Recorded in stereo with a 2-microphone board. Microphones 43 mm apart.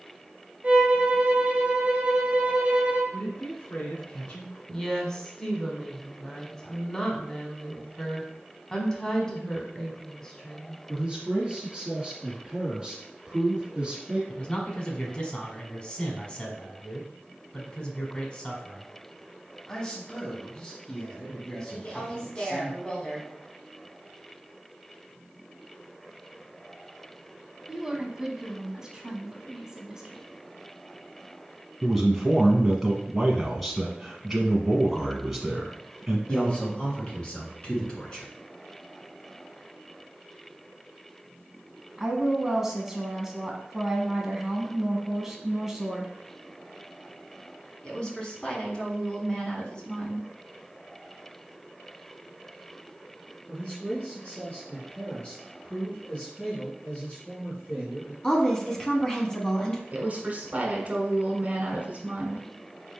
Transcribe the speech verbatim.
Would it be afraid of catching? Yes, Steve O'Meara writes. I'm not manly with her. I'm tied to her apron string. Will his great success at Paris prove as fake? It was not because of your dishonor and your sin I said that, dude, but because of your great suffering. I suppose, he added, addressing He only stared, bewildered. You are a good girl and must tremble for me, said Mister He was informed at the White House that General Beauregard was there, and he also offered himself to the torture. I will well, said Sir Lancelot, for I have neither helm, nor horse, nor sword. It was for spite I drove the old man out of his mind. Will his great success in Paris prove as fatal as his former failure? All this is comprehensible, and it was for spite I drove the old man out of his mind.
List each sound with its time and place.
0.6 s a violin: 30° right (ahead or behind), 1.0 m
3.1 s a man speaking: 45° left (ahead or behind), 1.5 m
4.7 s a woman speaking: 15° left (ahead or behind), 1.0 m
10.9 s a man speaking: 20° right (ahead or behind), 2.5 m
14.3 s a man speaking: 30° left (ahead or behind), 1.2 m
19.7 s a man speaking: 20° left (ahead or behind), 1.0 m
21.7 s a woman speaking: 20° left (ahead or behind), 1.2 m
27.7 s a woman speaking: 15° right (ahead or behind), 1.1 m
31.8 s a man speaking: 5° right (ahead or behind), 1.1 m
36.3 s a man speaking: 30° left (ahead or behind), 2.0 m
42.0 s a woman speaking: 10° right (ahead or behind), 1.2 m
47.8 s a woman speaking: 25° left (ahead or behind), 1.7 m
53.5 s a man speaking: 30° left (ahead or behind), 2.5 m
58.2 s a woman speaking: 15° left (ahead or behind), 1.1 m
59.9 s a woman speaking: 40° right (ahead or behind), 1.5 m